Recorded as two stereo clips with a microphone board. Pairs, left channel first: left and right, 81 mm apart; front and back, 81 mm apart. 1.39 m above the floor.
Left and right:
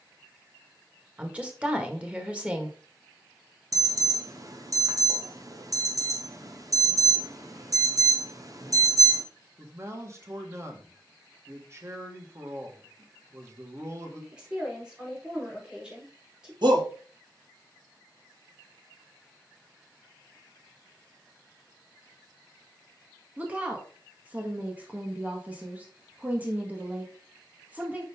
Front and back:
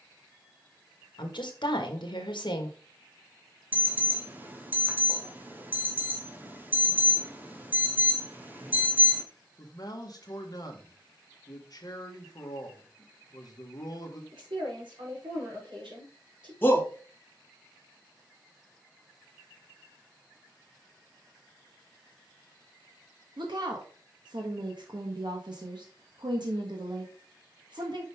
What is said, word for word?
I'm just dying to hear her sing. With mouths toward none, yet charity for all was the rule of the... Experienced on a former occasion. Whoa! Look out! Suddenly exclaimed the officers, pointing into the lake. Something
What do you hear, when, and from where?
1.2 s a woman speaking: 15° right, 1.6 m
3.7 s an alarm: 115° right, 1.1 m
9.6 s a man speaking: 35° right, 1.8 m
14.3 s a woman speaking: 170° right, 4 m
16.6 s a shout: 65° right, 1.8 m
23.4 s a woman speaking: 160° right, 1.4 m